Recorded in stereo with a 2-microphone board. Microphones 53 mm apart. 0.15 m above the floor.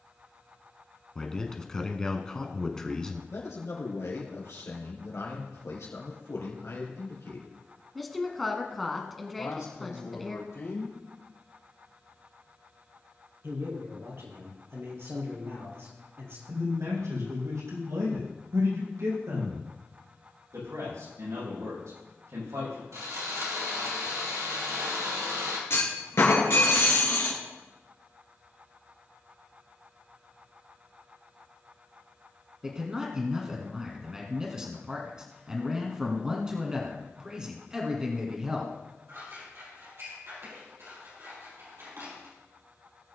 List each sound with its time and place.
1.1 s a man speaking: 15° left (ahead or behind), 1.2 m
3.3 s a man speaking: 70° left (ahead or behind), 3.5 m
8.0 s a woman speaking: centre (ahead or behind), 1.3 m
9.4 s a man speaking: 70° left (ahead or behind), 4 m
13.4 s a man speaking: 55° right (ahead or behind), 3.5 m
16.5 s a man speaking: 80° right, 5.5 m
20.5 s a man speaking: 75° right (ahead or behind), 6 m
22.9 s sawing: 65° right (ahead or behind), 2.5 m
25.7 s a clunk: 60° left (ahead or behind), 3 m
32.6 s a man speaking: 15° right (ahead or behind), 1.8 m
39.1 s scissors: 55° right (ahead or behind), 4 m